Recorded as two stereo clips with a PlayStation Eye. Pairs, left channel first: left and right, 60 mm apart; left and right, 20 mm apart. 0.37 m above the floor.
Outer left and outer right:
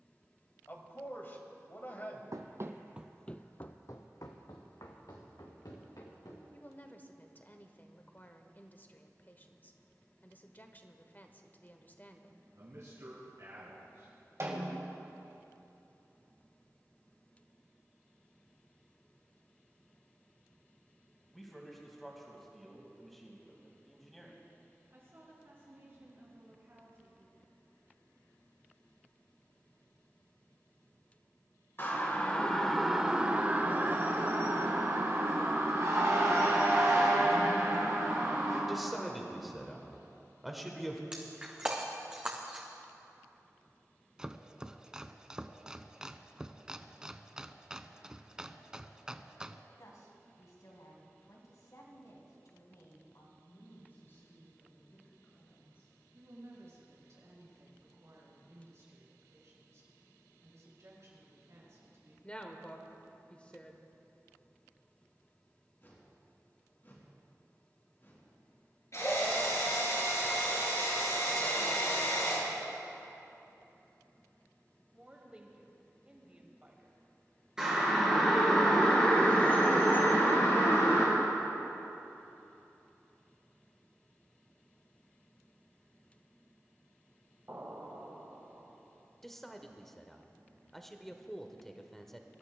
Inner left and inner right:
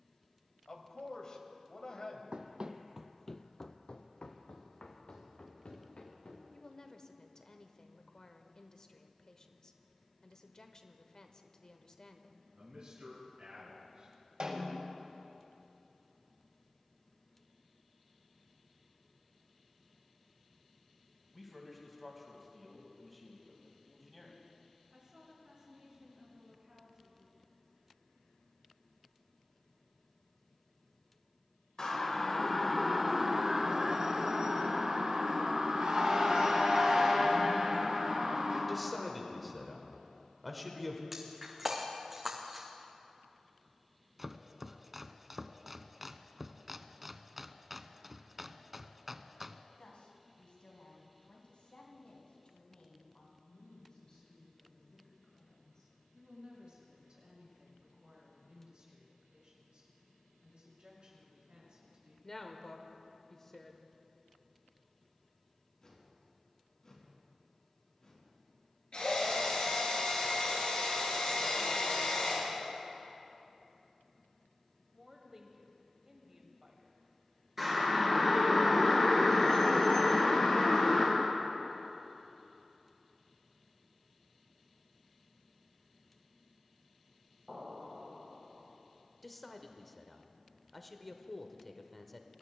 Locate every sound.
0.7 s a man speaking: 35° left (ahead or behind), 1.8 m
2.3 s running footsteps: 60° right (ahead or behind), 1.1 m; by 6.4 s 80° left, 4 m
6.5 s a woman speaking: 30° left (ahead or behind), 0.9 m
12.6 s a man speaking: 55° right (ahead or behind), 3.5 m
14.4 s a snare drum: 50° right (ahead or behind), 2.5 m
21.3 s a man speaking: 5° left (ahead or behind), 3 m
24.9 s a woman speaking: 45° right (ahead or behind), 5 m
31.8 s a siren: 40° left (ahead or behind), 2 m; by 38.6 s 60° right (ahead or behind), 8 m
38.7 s a man speaking: centre (ahead or behind), 1.3 m
41.1 s breaking glass: 15° right (ahead or behind), 2 m
44.2 s chopping: 15° right (ahead or behind), 0.5 m
49.8 s a woman speaking: 65° left (ahead or behind), 3 m
53.4 s a woman speaking: 40° left (ahead or behind), 5 m
56.1 s a woman speaking: 55° right (ahead or behind), 5 m
62.2 s a woman speaking: 20° left (ahead or behind), 1.1 m
65.8 s a whoosh: 40° left (ahead or behind), 3 m
68.9 s a drill: 55° left (ahead or behind), 6 m
74.9 s a woman speaking: 20° right (ahead or behind), 2 m
77.6 s a siren: 10° right (ahead or behind), 4.5 m; by 81.1 s 45° left (ahead or behind), 6 m
87.5 s an explosion: 45° right (ahead or behind), 2 m
89.2 s a man speaking: 5° left (ahead or behind), 0.9 m